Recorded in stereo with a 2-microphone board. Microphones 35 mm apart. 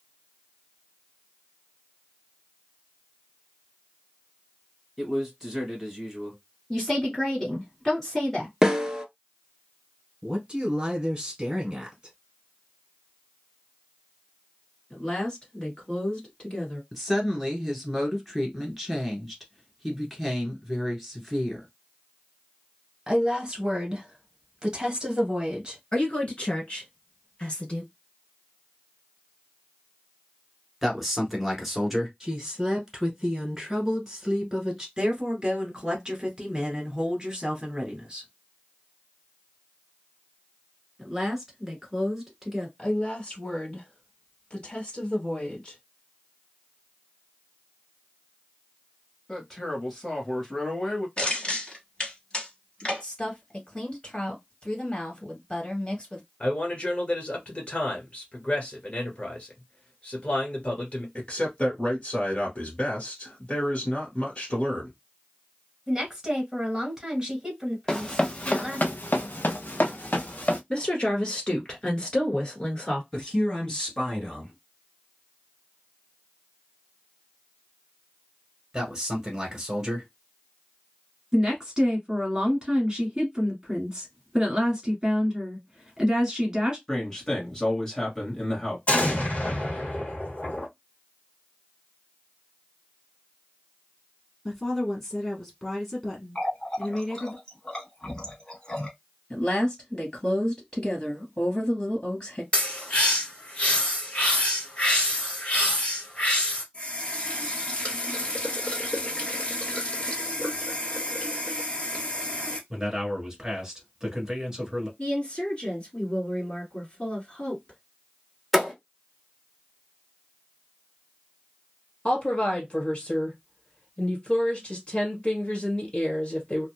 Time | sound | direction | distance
5.0 | a man speaking | 5° right (ahead or behind) | 1.8 m
6.7 | a woman speaking | 15° left (ahead or behind) | 1.6 m
8.6 | a snare drum | 15° right (ahead or behind) | 0.7 m
10.2 | a man speaking | 25° right (ahead or behind) | 1.7 m
14.9 | a woman speaking | 30° left (ahead or behind) | 1.6 m
16.9 | a woman speaking | centre (ahead or behind) | 1.2 m
23.1 | a woman speaking | 20° right (ahead or behind) | 1.5 m
25.9 | a woman speaking | 35° left (ahead or behind) | 1.8 m
30.8 | a man speaking | 5° right (ahead or behind) | 1.1 m
32.2 | a woman speaking | 10° right (ahead or behind) | 1.3 m
35.0 | a woman speaking | 25° right (ahead or behind) | 1.4 m
41.0 | a woman speaking | 10° right (ahead or behind) | 1.2 m
42.8 | a woman speaking | 25° left (ahead or behind) | 1.9 m
49.3 | a man speaking | 10° left (ahead or behind) | 1.3 m
51.2 | crushing | 30° left (ahead or behind) | 2 m
53.0 | a woman speaking | 30° left (ahead or behind) | 1.9 m
56.4 | a man speaking | 40° left (ahead or behind) | 1.5 m
61.1 | a man speaking | 35° left (ahead or behind) | 1.4 m
65.9 | a woman speaking | 15° right (ahead or behind) | 1.8 m
67.9 | running footsteps | 25° left (ahead or behind) | 0.8 m
70.7 | a woman speaking | 30° left (ahead or behind) | 1.5 m
73.1 | a man speaking | 25° left (ahead or behind) | 2 m
78.7 | a man speaking | 10° right (ahead or behind) | 1.3 m
81.3 | a woman speaking | 25° right (ahead or behind) | 1.6 m
86.9 | a man speaking | 15° left (ahead or behind) | 1.7 m
88.9 | an explosion | 45° left (ahead or behind) | 1.2 m
94.5 | a woman speaking | 5° left (ahead or behind) | 1.3 m
96.3 | a running tap | 25° left (ahead or behind) | 1.0 m
99.3 | a woman speaking | 25° left (ahead or behind) | 1.3 m
102.5 | a bird | 35° left (ahead or behind) | 1.6 m
106.7 | a running tap | 35° left (ahead or behind) | 1.2 m
112.7 | a man speaking | 20° right (ahead or behind) | 1.2 m
115.0 | a woman speaking | 35° left (ahead or behind) | 2.0 m
118.5 | a thud | centre (ahead or behind) | 1.0 m
122.0 | a woman speaking | 40° left (ahead or behind) | 1.8 m